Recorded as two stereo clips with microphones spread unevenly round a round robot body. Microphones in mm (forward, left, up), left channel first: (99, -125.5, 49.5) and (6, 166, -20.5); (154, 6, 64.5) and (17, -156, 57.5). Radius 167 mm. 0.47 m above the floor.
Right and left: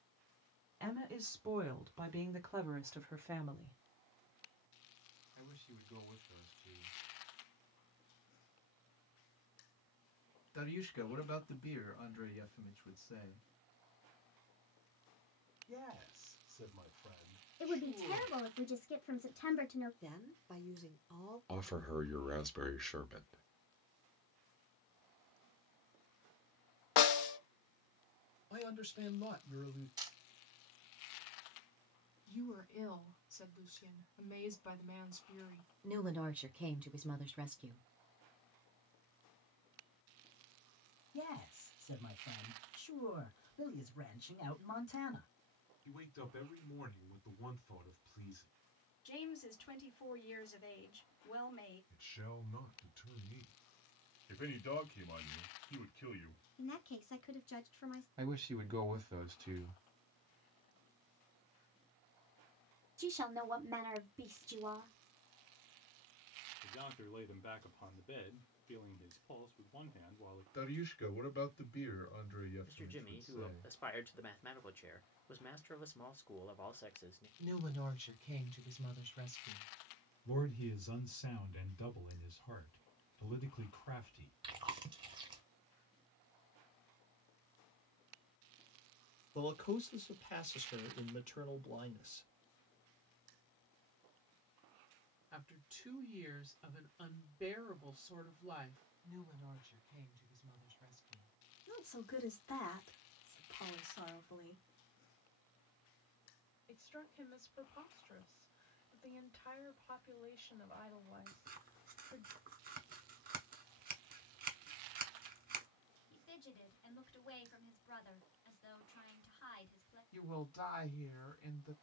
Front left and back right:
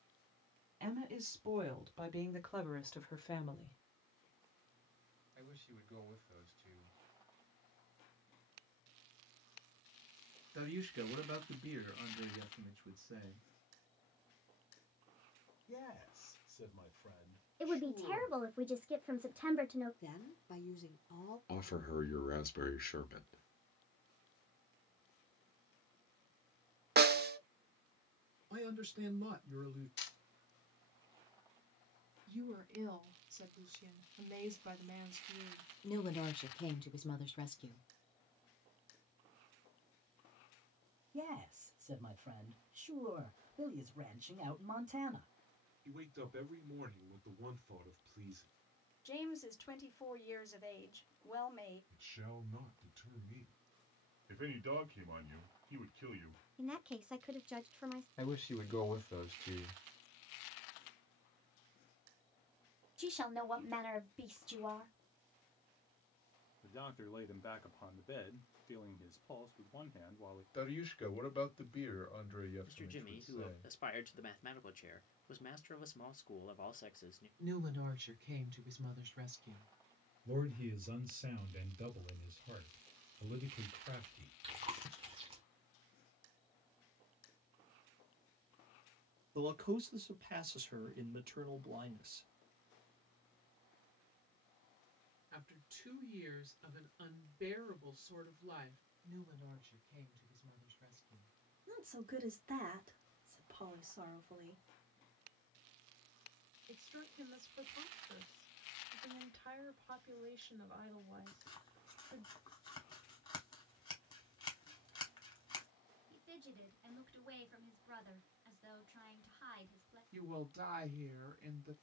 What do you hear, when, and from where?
0.8 s a woman speaking: 175° right, 1.5 m; by 3.8 s 50° left, 0.9 m
5.3 s a man speaking: 130° right, 2.0 m
10.5 s a man speaking: 120° right, 1.8 m
15.7 s a man speaking: 30° left, 1.3 m
17.6 s a woman speaking: 60° right, 0.9 m
20.0 s a woman speaking: 35° left, 0.9 m
21.5 s a man speaking: 30° left, 1.0 m
27.0 s a snare drum: 85° right, 0.5 m
28.5 s a man speaking: 145° right, 2 m
30.0 s a camera shutter: 45° left, 0.8 m
32.3 s a woman speaking: 120° right, 2 m
35.8 s a woman speaking: 70° left, 0.7 m
41.1 s a man speaking: 105° right, 1.8 m
45.9 s a man speaking: 125° right, 2.5 m
49.0 s a woman speaking: 25° right, 1.5 m
51.9 s a man speaking: 135° right, 2.5 m
54.3 s a man speaking: 140° right, 2 m
56.6 s a woman speaking: 55° right, 0.9 m
58.2 s a man speaking: 120° left, 0.7 m
63.0 s a woman speaking: 150° left, 1.1 m
66.6 s a man speaking: 10° right, 0.8 m
70.5 s a man speaking: 15° right, 1.7 m
72.7 s a man speaking: 25° left, 0.8 m
77.4 s a woman speaking: 150° right, 1.4 m
80.2 s a man speaking: 115° right, 1.6 m
84.4 s chewing: 170° left, 0.6 m
89.3 s a man speaking: 145° right, 1.0 m
95.3 s a woman speaking: 175° right, 2.0 m
99.0 s a woman speaking: 155° right, 2 m
101.7 s a woman speaking: 120° right, 1.4 m
106.7 s a woman speaking: 145° right, 2 m
111.3 s scissors: 115° left, 0.8 m
116.1 s a woman speaking: 130° right, 2.5 m
120.1 s a woman speaking: 115° right, 1.9 m